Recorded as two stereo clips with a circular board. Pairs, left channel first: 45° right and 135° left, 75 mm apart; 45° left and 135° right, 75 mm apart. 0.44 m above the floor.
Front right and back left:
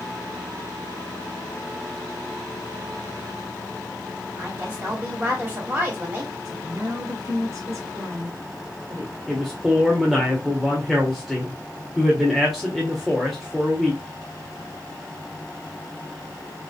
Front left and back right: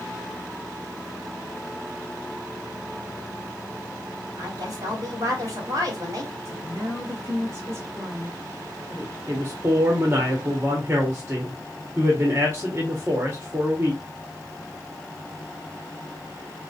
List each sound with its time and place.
4.4 s a woman speaking: 165° right, 3 m
6.5 s a woman speaking: straight behind, 3 m
9.3 s a man speaking: 135° right, 1.5 m